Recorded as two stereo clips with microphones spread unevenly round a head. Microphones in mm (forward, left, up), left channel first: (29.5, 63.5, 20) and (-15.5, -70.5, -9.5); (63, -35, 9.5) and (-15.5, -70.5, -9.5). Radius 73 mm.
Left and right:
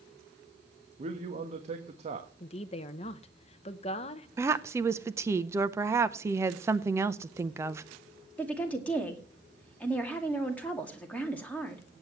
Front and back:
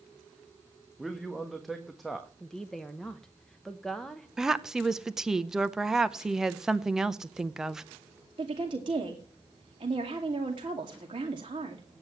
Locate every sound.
1.0 s a man speaking: 70° right, 1.2 m
2.4 s a woman speaking: 120° left, 0.8 m
4.4 s a woman speaking: 100° right, 0.6 m
8.4 s a woman speaking: 155° left, 1.9 m